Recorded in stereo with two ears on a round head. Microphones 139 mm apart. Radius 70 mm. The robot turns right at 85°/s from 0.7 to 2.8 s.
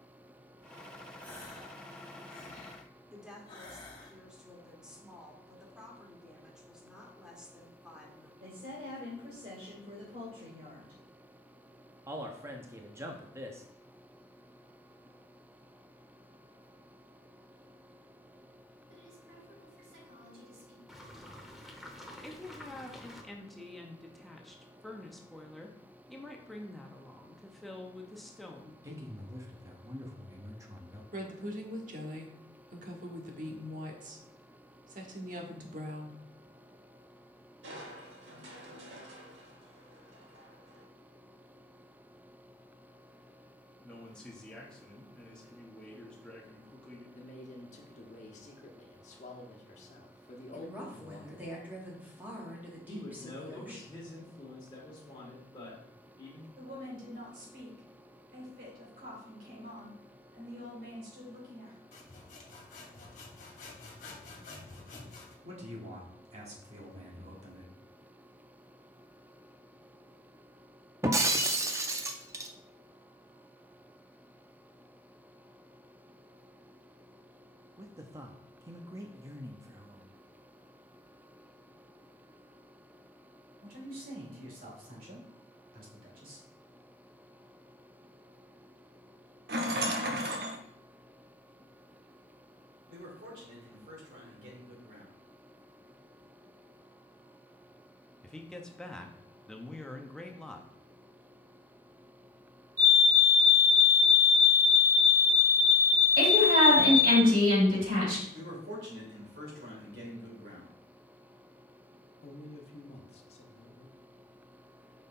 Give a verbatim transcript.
The death list appears to have been small, but the property damage was not less than five million. They set out in procession for the poultry yard. All our friends gave a jump at this. It is preferable for psychology to speak. If you have an empty and detached furnace boiler, you might bring that along to fill with the stone. Taking the lift of that wonderful Emertron belt. Spread the pudding with jelly and cover with the beaten whites. Set in the oven to brown. No one sees the accident, and as any waiters drag him quickly. The maiden took it away secretly and swallowed it herself. For the old rough weather, they are driven far into the deeps of the ocean. His influence that was wanted, but even the woman did not speak. A fit of coughing came on, and the old man stood looking at her. What do you want? Asked the old man who opened it. With the thought came a great yearning for home. What are you saying to yourself, Sancho? Asked the Duchess. We were fortunate in the first run in getting good ground. If he gets back, then we are in great luck. If you have an empty and detached... We were fortunate in the first run in getting good ground. Only a few months, said the Lord.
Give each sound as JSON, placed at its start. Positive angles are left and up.
{"t": 1.2, "sound": "a gasp", "azimuth_deg": 10, "distance_m": 1.3}
{"t": 3.1, "sound": "a woman speaking", "side_deg": -5, "distance_m": 1.9}
{"t": 8.4, "sound": "a woman speaking", "side_deg": -50, "distance_m": 2.5}
{"t": 12.1, "sound": "a man speaking", "side_deg": -15, "distance_m": 0.6}
{"t": 18.9, "sound": "a woman speaking", "side_deg": -70, "distance_m": 3.5}
{"t": 20.9, "sound": "boiling", "side_deg": 0, "distance_m": 1.0}
{"t": 22.2, "sound": "a woman speaking", "side_deg": 0, "distance_m": 0.6}
{"t": 28.8, "sound": "a man speaking", "side_deg": -20, "distance_m": 0.9}
{"t": 31.1, "sound": "a woman speaking", "side_deg": -55, "distance_m": 1.3}
{"t": 37.6, "sound": "crushing", "side_deg": -85, "distance_m": 1.2}
{"t": 43.8, "sound": "a man speaking", "side_deg": 5, "distance_m": 1.0}
{"t": 47.1, "sound": "a man speaking", "side_deg": 45, "distance_m": 1.3}
{"t": 50.5, "sound": "a woman speaking", "side_deg": -10, "distance_m": 1.6}
{"t": 52.9, "sound": "a man speaking", "side_deg": 25, "distance_m": 1.6}
{"t": 56.6, "sound": "a woman speaking", "side_deg": -65, "distance_m": 3.0}
{"t": 61.9, "sound": "sawing", "side_deg": 50, "distance_m": 1.8}
{"t": 65.4, "sound": "a man speaking", "side_deg": -45, "distance_m": 1.6}
{"t": 71.0, "sound": "breaking glass", "side_deg": -20, "distance_m": 0.5}
{"t": 77.8, "sound": "a man speaking", "side_deg": -20, "distance_m": 0.5}
{"t": 83.6, "sound": "a man speaking", "side_deg": -60, "distance_m": 2.5}
{"t": 89.5, "sound": "a rattle", "side_deg": -65, "distance_m": 0.8}
{"t": 92.9, "sound": "a man speaking", "side_deg": -60, "distance_m": 3.0}
{"t": 98.2, "sound": "a man speaking", "side_deg": 5, "distance_m": 0.6}
{"t": 102.8, "sound": "a fire alarm", "side_deg": -25, "distance_m": 1.9}
{"t": 106.2, "sound": "a woman speaking", "side_deg": -60, "distance_m": 4.0}
{"t": 108.3, "sound": "a man speaking", "side_deg": -70, "distance_m": 3.5}
{"t": 112.2, "sound": "a man speaking", "side_deg": 40, "distance_m": 0.8}